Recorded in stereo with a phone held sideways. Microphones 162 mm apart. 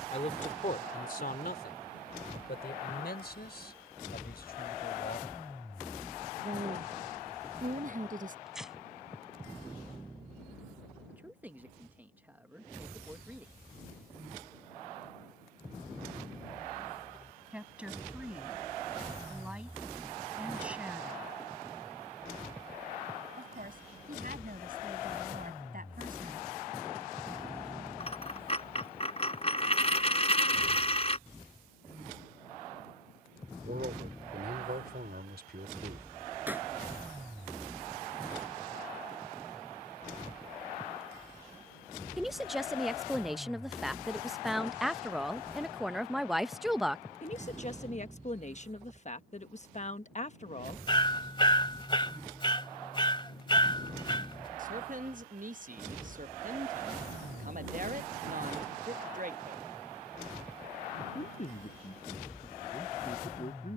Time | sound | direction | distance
0.1 | a man speaking | 40° left (ahead or behind) | ?
6.4 | a woman speaking | 55° right (ahead or behind) | ?
8.4 | tearing paper | 5° right (ahead or behind) | ?
11.1 | a man speaking | 10° right (ahead or behind) | ?
17.5 | a woman speaking | 5° right (ahead or behind) | ?
23.4 | a woman speaking | 60° right (ahead or behind) | ?
28.0 | a dropped coin | 40° left (ahead or behind) | ?
33.6 | a man speaking | 80° right | ?
36.5 | a pop | 10° right (ahead or behind) | ?
42.2 | a woman speaking | centre (ahead or behind) | ?
47.2 | a woman speaking | 45° left (ahead or behind) | ?
50.9 | hammering | 30° left (ahead or behind) | ?
54.6 | a man speaking | 55° right (ahead or behind) | ?
61.0 | a man speaking | 45° left (ahead or behind) | ?